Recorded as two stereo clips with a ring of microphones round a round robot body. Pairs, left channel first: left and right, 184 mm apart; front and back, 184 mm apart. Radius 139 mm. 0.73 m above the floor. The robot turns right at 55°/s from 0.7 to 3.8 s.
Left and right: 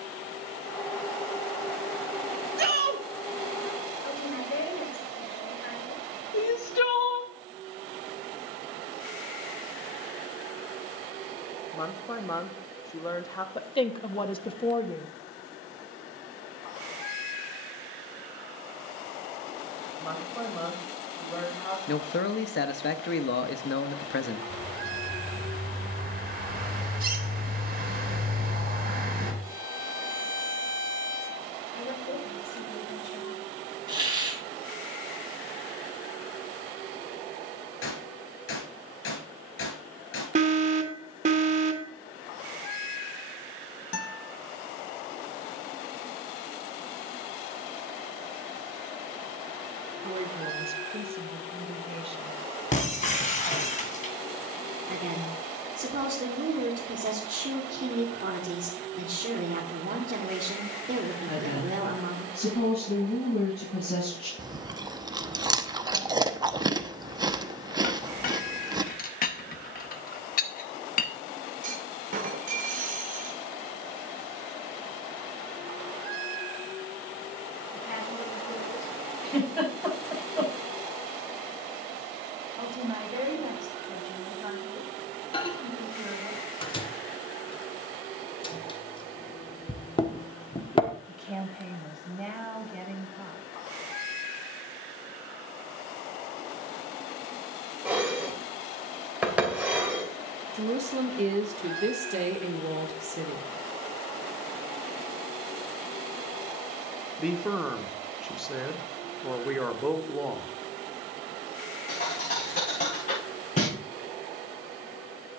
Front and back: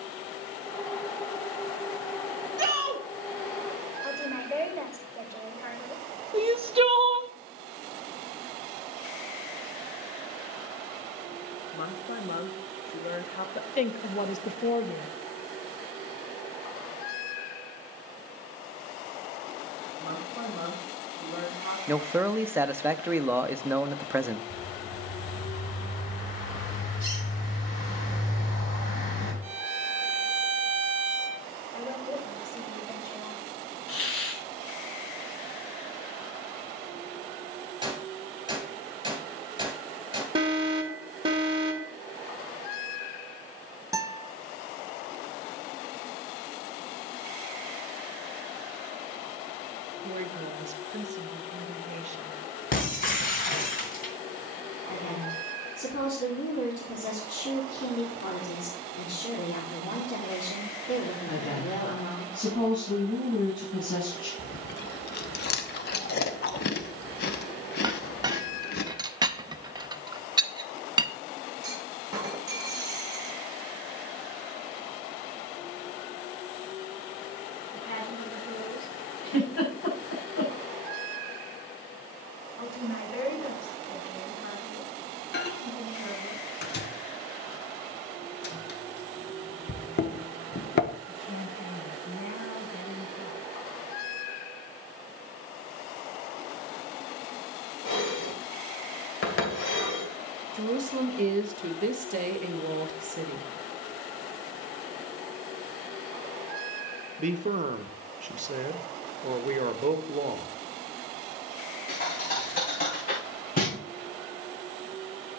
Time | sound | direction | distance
2.6 | a shout | 115° right | 1.5 m
4.0 | a woman speaking | 75° left | 3.5 m
6.3 | crying | 120° left | 0.6 m
11.7 | a woman speaking | 20° left | 1.3 m
13.6 | a woman speaking | 35° left | 1.1 m
20.0 | a woman speaking | 10° left | 4.5 m
21.9 | a man speaking | 100° left | 0.8 m
24.5 | a bird | 50° right | 3 m
29.4 | a violin | 100° left | 3 m
31.7 | a woman speaking | 70° left | 4.5 m
33.9 | a hiss | 25° right | 3 m
37.8 | a gunshot | 115° left | 3 m
40.4 | an alarm | 125° right | 1.0 m
43.9 | a guitar | 110° left | 0.7 m
50.0 | a woman speaking | 140° right | 0.9 m
52.7 | breaking glass | 40° left | 2.5 m
54.9 | a woman speaking | 45° right | 2.5 m
61.3 | a woman speaking | 50° left | 5.5 m
64.4 | chewing | 20° right | 0.9 m
67.8 | a clink | 115° left | 0.7 m
71.6 | a clunk | 115° right | 1.2 m
77.7 | a woman speaking | 45° left | 6 m
79.2 | a giggle | 5° left | 8 m
82.6 | a woman speaking | 20° right | 5 m
85.3 | a microwave | 25° left | 1.2 m
91.1 | a woman speaking | straight ahead | 4.5 m
97.8 | dishes clattering | 5° right | 2.5 m
100.5 | a woman speaking | 140° right | 0.8 m
107.2 | a man speaking | 175° right | 0.8 m
111.9 | a thud | 40° left | 6 m